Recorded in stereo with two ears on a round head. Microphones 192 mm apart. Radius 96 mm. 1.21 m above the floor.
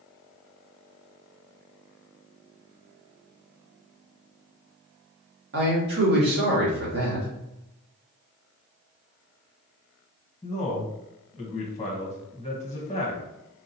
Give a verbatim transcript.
I am truly sorry for that. No, agreed Philo. That is a fact.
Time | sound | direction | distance
5.5 | a man speaking | 55° right (ahead or behind) | 2 m
10.4 | a man speaking | 15° left (ahead or behind) | 0.9 m